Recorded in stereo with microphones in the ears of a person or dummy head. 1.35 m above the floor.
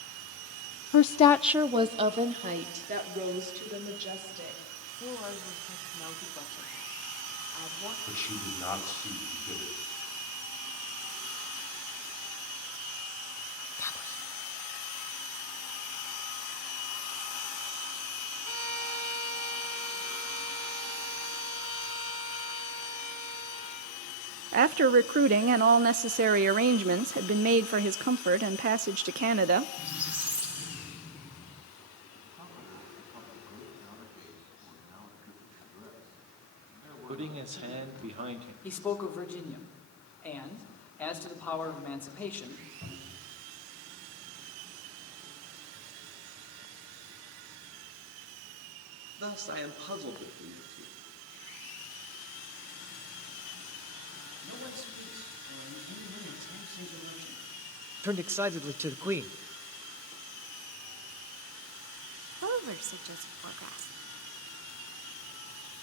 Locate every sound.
0.9 s a woman speaking: 80° left, 0.6 m; by 4.6 s 45° right (ahead or behind), 5.5 m
5.0 s a woman speaking: centre (ahead or behind), 2.5 m
8.1 s a man speaking: 10° left (ahead or behind), 4.5 m
13.8 s whispering: 10° left (ahead or behind), 1.3 m
18.4 s a violin: 85° right, 7.5 m
24.5 s a woman speaking: 40° right (ahead or behind), 0.6 m
29.8 s a squeak: 5° right (ahead or behind), 3 m
32.2 s a man speaking: 25° right (ahead or behind), 8.5 m
37.1 s a man speaking: 35° right (ahead or behind), 2.5 m
38.6 s a man speaking: 5° left (ahead or behind), 3.5 m
42.8 s a cupboard door: 35° right (ahead or behind), 8 m
49.2 s a man speaking: 55° right (ahead or behind), 2.5 m
54.4 s a man speaking: 60° right (ahead or behind), 7.5 m
58.0 s a man speaking: 10° right (ahead or behind), 0.6 m
62.4 s a woman speaking: 70° right (ahead or behind), 0.8 m